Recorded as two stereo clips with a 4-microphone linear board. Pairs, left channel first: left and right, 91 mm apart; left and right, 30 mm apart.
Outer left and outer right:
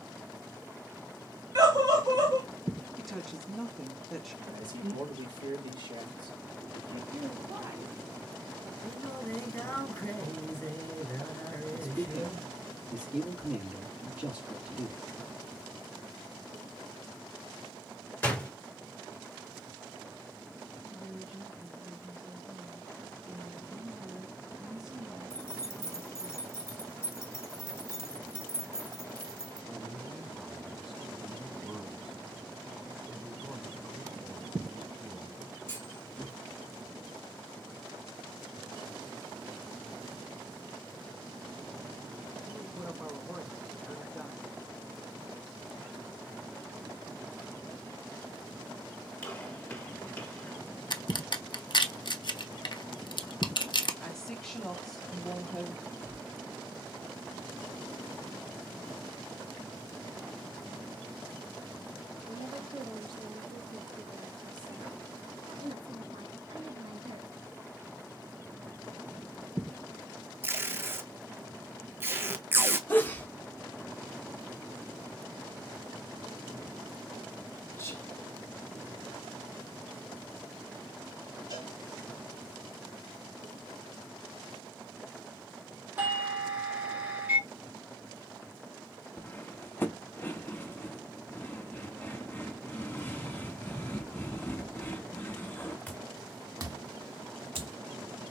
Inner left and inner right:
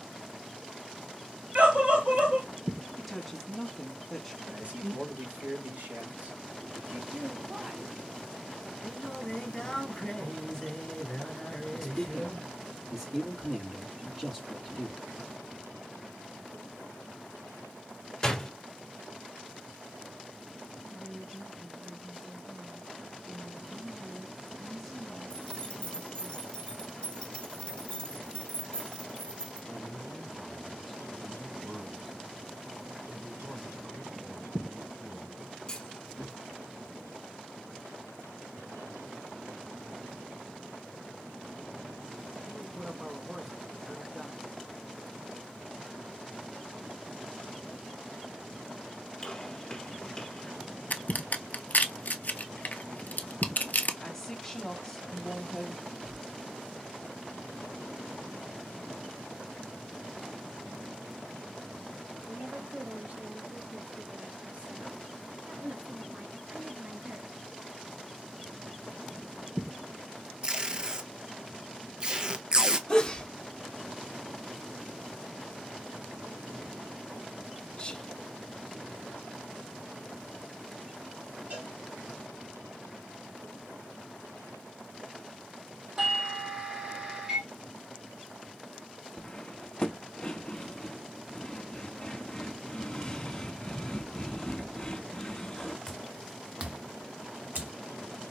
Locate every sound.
1.6 s a scream: 50° right (ahead or behind), 3 m
3.0 s a woman speaking: centre (ahead or behind), 1.1 m
4.5 s a man speaking: 60° right (ahead or behind), 3 m
7.1 s a woman speaking: 35° right (ahead or behind), 2 m
8.8 s singing: 25° left (ahead or behind), 2.0 m
11.7 s a man speaking: 10° right (ahead or behind), 2 m
18.2 s a door slam: 15° left (ahead or behind), 1.7 m
20.9 s a woman speaking: 5° right (ahead or behind), 1.8 m
25.3 s keys jangling: 30° left (ahead or behind), 1.2 m
29.7 s a man speaking: centre (ahead or behind), 1.1 m
35.7 s a clunk: 30° left (ahead or behind), 1.9 m
42.5 s a man speaking: 10° right (ahead or behind), 1.2 m
49.2 s a gunshot: 20° left (ahead or behind), 2 m
50.9 s a crack: 60° left (ahead or behind), 0.5 m
54.0 s a woman speaking: 5° left (ahead or behind), 1.9 m
56.0 s a whoosh: 70° right (ahead or behind), 2.5 m
62.3 s a woman speaking: 50° right (ahead or behind), 2 m
65.5 s a woman speaking: 60° right (ahead or behind), 3 m
70.4 s tape being pulled: 25° right (ahead or behind), 0.6 m
72.9 s a sneeze: 25° left (ahead or behind), 1.1 m
77.8 s whispering: 30° left (ahead or behind), 1.3 m
81.5 s a cowbell: 50° right (ahead or behind), 3.5 m
86.0 s a doorbell: 20° right (ahead or behind), 2.0 m
89.2 s cutlery clinking: 25° left (ahead or behind), 0.6 m
95.9 s footsteps: 20° left (ahead or behind), 0.6 m; by 97.8 s 80° right, 1.1 m